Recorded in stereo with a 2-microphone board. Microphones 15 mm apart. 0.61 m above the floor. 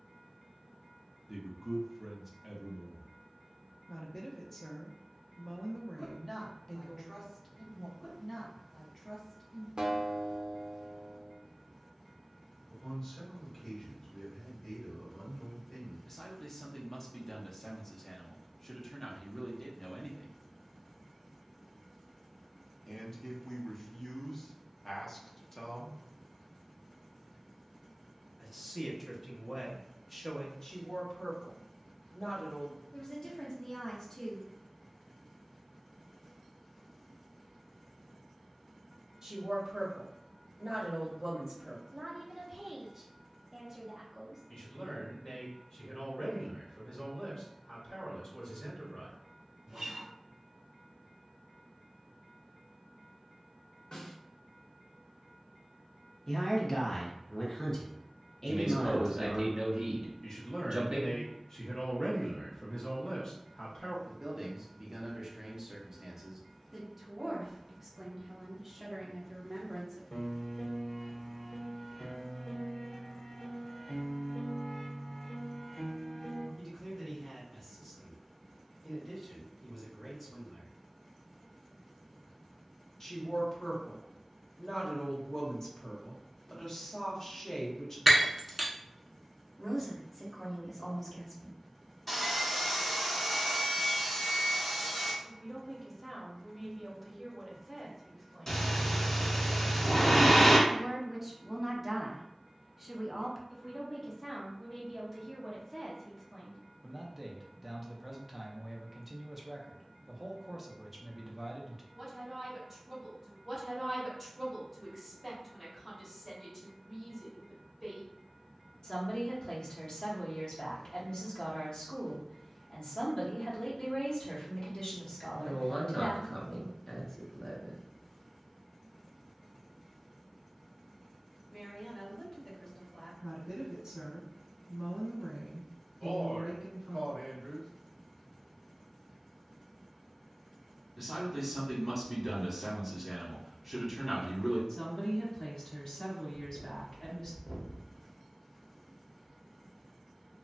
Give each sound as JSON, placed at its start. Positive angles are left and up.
{"t": 1.3, "sound": "a man speaking", "side_deg": -5, "distance_m": 0.6}
{"t": 3.9, "sound": "a woman speaking", "side_deg": 20, "distance_m": 0.5}
{"t": 6.0, "sound": "a woman speaking", "side_deg": 0, "distance_m": 0.8}
{"t": 8.0, "sound": "a woman speaking", "side_deg": 15, "distance_m": 0.6}
{"t": 9.8, "sound": "a guitar", "side_deg": -85, "distance_m": 0.5}
{"t": 12.7, "sound": "a man speaking", "side_deg": 20, "distance_m": 1.3}
{"t": 16.1, "sound": "a man speaking", "side_deg": 15, "distance_m": 0.6}
{"t": 22.9, "sound": "a man speaking", "side_deg": 25, "distance_m": 0.7}
{"t": 28.4, "sound": "a man speaking", "side_deg": 0, "distance_m": 0.8}
{"t": 30.6, "sound": "a woman speaking", "side_deg": 50, "distance_m": 1.6}
{"t": 32.9, "sound": "a woman speaking", "side_deg": 35, "distance_m": 0.6}
{"t": 39.2, "sound": "a woman speaking", "side_deg": -35, "distance_m": 1.1}
{"t": 41.9, "sound": "a woman speaking", "side_deg": -20, "distance_m": 0.5}
{"t": 44.5, "sound": "a man speaking", "side_deg": 55, "distance_m": 1.4}
{"t": 49.7, "sound": "a guitar", "side_deg": -40, "distance_m": 1.2}
{"t": 53.9, "sound": "a snare drum", "side_deg": 55, "distance_m": 1.1}
{"t": 56.3, "sound": "a man speaking", "side_deg": 30, "distance_m": 0.7}
{"t": 58.5, "sound": "a man speaking", "side_deg": -60, "distance_m": 1.0}
{"t": 60.2, "sound": "a man speaking", "side_deg": 45, "distance_m": 0.7}
{"t": 64.1, "sound": "a man speaking", "side_deg": -35, "distance_m": 0.6}
{"t": 66.7, "sound": "a woman speaking", "side_deg": -15, "distance_m": 1.0}
{"t": 70.1, "sound": "a piano", "side_deg": 80, "distance_m": 0.6}
{"t": 76.6, "sound": "a man speaking", "side_deg": 10, "distance_m": 1.5}
{"t": 83.0, "sound": "a woman speaking", "side_deg": 35, "distance_m": 0.9}
{"t": 88.1, "sound": "breaking glass", "side_deg": 5, "distance_m": 0.6}
{"t": 89.6, "sound": "a woman speaking", "side_deg": 5, "distance_m": 1.0}
{"t": 92.1, "sound": "sawing", "side_deg": 10, "distance_m": 1.2}
{"t": 95.2, "sound": "a woman speaking", "side_deg": -5, "distance_m": 0.9}
{"t": 98.5, "sound": "breathing", "side_deg": 30, "distance_m": 0.8}
{"t": 100.7, "sound": "a woman speaking", "side_deg": -10, "distance_m": 0.6}
{"t": 103.5, "sound": "a woman speaking", "side_deg": 5, "distance_m": 1.7}
{"t": 106.8, "sound": "a man speaking", "side_deg": -10, "distance_m": 0.6}
{"t": 112.0, "sound": "a woman speaking", "side_deg": -25, "distance_m": 1.3}
{"t": 113.5, "sound": "a woman speaking", "side_deg": 5, "distance_m": 1.2}
{"t": 118.8, "sound": "a woman speaking", "side_deg": 50, "distance_m": 1.2}
{"t": 125.3, "sound": "a woman speaking", "side_deg": 25, "distance_m": 0.6}
{"t": 131.5, "sound": "a woman speaking", "side_deg": 30, "distance_m": 1.2}
{"t": 133.2, "sound": "a woman speaking", "side_deg": -55, "distance_m": 1.4}
{"t": 136.0, "sound": "a man speaking", "side_deg": 40, "distance_m": 1.3}
{"t": 141.0, "sound": "a man speaking", "side_deg": -5, "distance_m": 1.3}
{"t": 144.7, "sound": "a woman speaking", "side_deg": 30, "distance_m": 1.4}
{"t": 146.3, "sound": "breathing", "side_deg": 5, "distance_m": 0.5}